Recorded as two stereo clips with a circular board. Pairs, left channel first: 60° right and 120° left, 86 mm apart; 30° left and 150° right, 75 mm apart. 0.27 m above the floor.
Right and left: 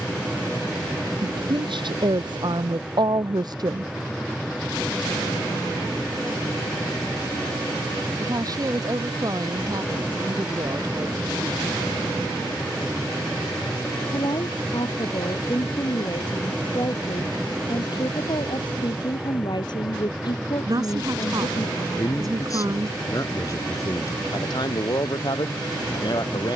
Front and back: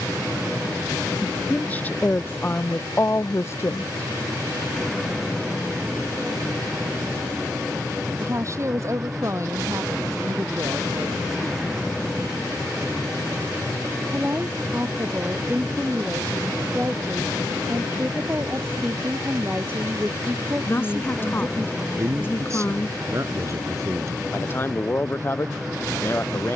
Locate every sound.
1.2 s a woman speaking: 100° left; by 3.9 s 80° left
8.2 s a woman speaking: 160° left
14.1 s a woman speaking: 90° right
20.7 s a woman speaking: 85° left
22.0 s a man speaking: 105° right
24.3 s a man speaking: 30° right